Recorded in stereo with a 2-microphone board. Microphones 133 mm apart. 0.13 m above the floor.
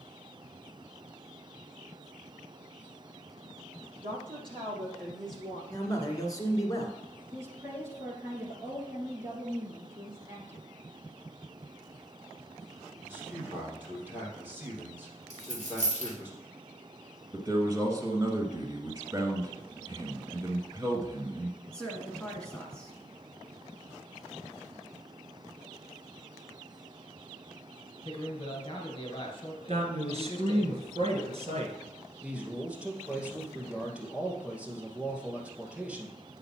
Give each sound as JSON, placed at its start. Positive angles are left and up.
{"t": 4.0, "sound": "a woman speaking", "side_deg": -40, "distance_m": 3.5}
{"t": 5.7, "sound": "a man speaking", "side_deg": 30, "distance_m": 1.9}
{"t": 7.3, "sound": "a woman speaking", "side_deg": -20, "distance_m": 2.0}
{"t": 13.0, "sound": "a man speaking", "side_deg": -15, "distance_m": 4.0}
{"t": 15.3, "sound": "a dropped coin", "side_deg": -55, "distance_m": 2.0}
{"t": 17.3, "sound": "a man speaking", "side_deg": -20, "distance_m": 1.4}
{"t": 21.7, "sound": "a woman speaking", "side_deg": 5, "distance_m": 1.6}
{"t": 28.0, "sound": "a man speaking", "side_deg": 40, "distance_m": 2.5}
{"t": 29.7, "sound": "a man speaking", "side_deg": -55, "distance_m": 1.8}
{"t": 32.2, "sound": "a man speaking", "side_deg": -10, "distance_m": 2.5}